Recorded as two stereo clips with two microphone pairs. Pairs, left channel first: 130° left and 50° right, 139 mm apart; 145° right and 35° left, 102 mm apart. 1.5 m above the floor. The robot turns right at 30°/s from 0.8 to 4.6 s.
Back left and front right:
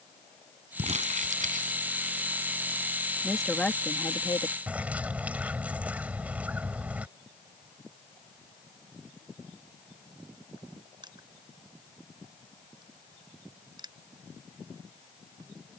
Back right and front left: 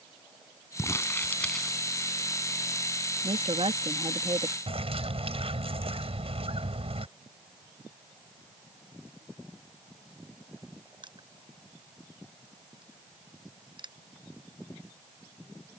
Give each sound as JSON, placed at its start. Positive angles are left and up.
{"t": 0.8, "sound": "crumpling", "azimuth_deg": -85}
{"t": 3.2, "sound": "a woman speaking", "azimuth_deg": 35}
{"t": 4.7, "sound": "a bird", "azimuth_deg": 30}
{"t": 11.0, "sound": "crushing", "azimuth_deg": 5}